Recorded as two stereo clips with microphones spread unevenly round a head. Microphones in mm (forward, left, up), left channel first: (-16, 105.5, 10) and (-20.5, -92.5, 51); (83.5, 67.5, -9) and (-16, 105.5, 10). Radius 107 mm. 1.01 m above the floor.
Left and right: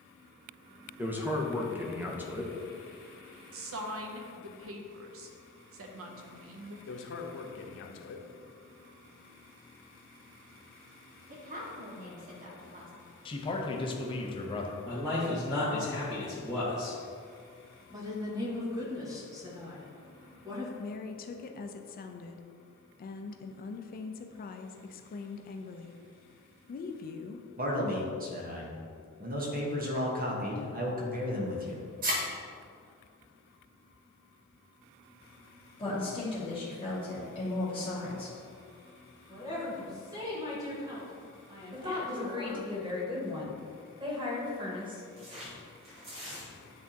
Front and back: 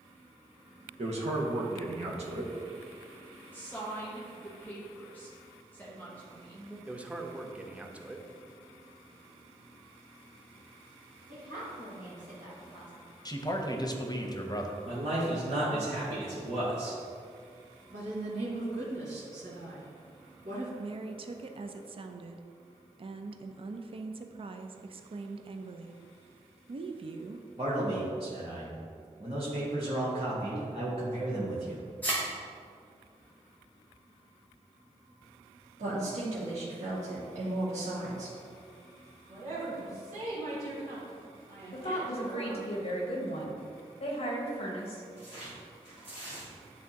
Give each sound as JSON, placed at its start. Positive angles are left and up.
{"t": 1.0, "sound": "a man speaking", "azimuth_deg": 180, "distance_m": 0.9}
{"t": 3.5, "sound": "a woman speaking", "azimuth_deg": -90, "distance_m": 0.7}
{"t": 6.9, "sound": "a man speaking", "azimuth_deg": 75, "distance_m": 0.8}
{"t": 11.3, "sound": "a woman speaking", "azimuth_deg": -140, "distance_m": 1.7}
{"t": 13.2, "sound": "a man speaking", "azimuth_deg": 25, "distance_m": 0.8}
{"t": 14.8, "sound": "a man speaking", "azimuth_deg": 175, "distance_m": 1.7}
{"t": 17.9, "sound": "a woman speaking", "azimuth_deg": -170, "distance_m": 1.9}
{"t": 20.8, "sound": "a woman speaking", "azimuth_deg": 120, "distance_m": 0.6}
{"t": 27.6, "sound": "a man speaking", "azimuth_deg": -140, "distance_m": 1.2}
{"t": 32.0, "sound": "a thud", "azimuth_deg": -105, "distance_m": 1.0}
{"t": 35.8, "sound": "a woman speaking", "azimuth_deg": 150, "distance_m": 2.0}
{"t": 39.3, "sound": "a woman speaking", "azimuth_deg": -165, "distance_m": 1.5}
{"t": 41.7, "sound": "a woman speaking", "azimuth_deg": -20, "distance_m": 1.1}
{"t": 45.2, "sound": "tearing paper", "azimuth_deg": -115, "distance_m": 1.7}